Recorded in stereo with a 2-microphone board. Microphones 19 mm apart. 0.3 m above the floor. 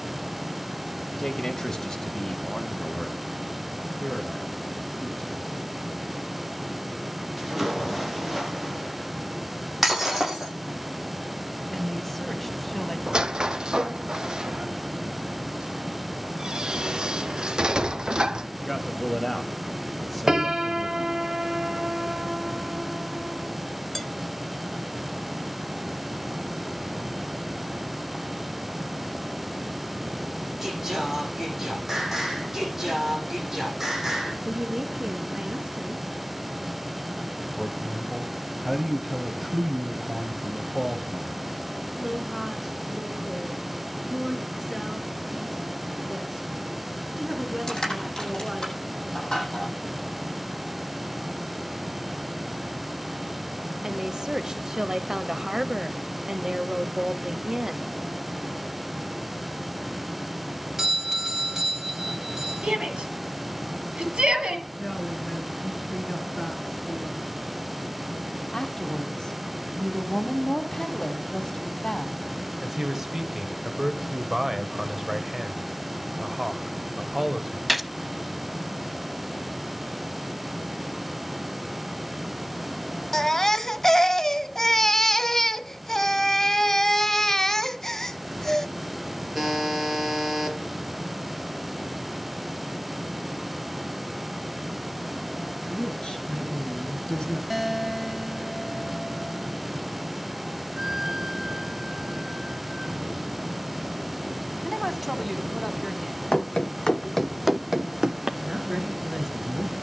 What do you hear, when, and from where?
1.1 s a man speaking: 30° left (ahead or behind), 1.4 m; by 5.7 s 20° left (ahead or behind), 6 m
7.4 s a splash: 5° right (ahead or behind), 5 m
9.8 s breaking glass: 10° right (ahead or behind), 7.5 m
11.7 s a woman speaking: 10° left (ahead or behind), 1.7 m
13.1 s a squeak: 50° right (ahead or behind), 0.7 m
18.6 s a man speaking: 10° left (ahead or behind), 1.2 m
20.3 s a piano: 30° right (ahead or behind), 1.1 m
23.9 s dishes clattering: 15° left (ahead or behind), 1.2 m
30.6 s singing: 20° right (ahead or behind), 9 m
34.5 s a woman speaking: 55° right (ahead or behind), 4 m
37.6 s a man speaking: centre (ahead or behind), 1.6 m
42.0 s a woman speaking: 5° right (ahead or behind), 3.5 m
47.7 s crushing: 40° left (ahead or behind), 9.5 m
53.8 s a woman speaking: 30° right (ahead or behind), 0.9 m
60.8 s a doorbell: 20° right (ahead or behind), 2.5 m
62.6 s a shout: 65° right (ahead or behind), 7 m
64.8 s a woman speaking: 10° left (ahead or behind), 4.5 m
68.5 s a woman speaking: 40° left (ahead or behind), 1.5 m
72.6 s a man speaking: 20° right (ahead or behind), 1.5 m
77.7 s a gunshot: 5° right (ahead or behind), 0.5 m
83.1 s a baby crying: 25° left (ahead or behind), 0.6 m
89.3 s a buzzer: 10° right (ahead or behind), 3.5 m
95.7 s a woman speaking: 50° left (ahead or behind), 4 m
97.5 s a guitar: 5° right (ahead or behind), 2 m
100.8 s a flute: 10° right (ahead or behind), 1.6 m
104.6 s a man speaking: 5° left (ahead or behind), 1.7 m
106.3 s running footsteps: 50° left (ahead or behind), 1.2 m; by 108.3 s 40° right (ahead or behind), 1.2 m
108.4 s a woman speaking: 25° right (ahead or behind), 4.5 m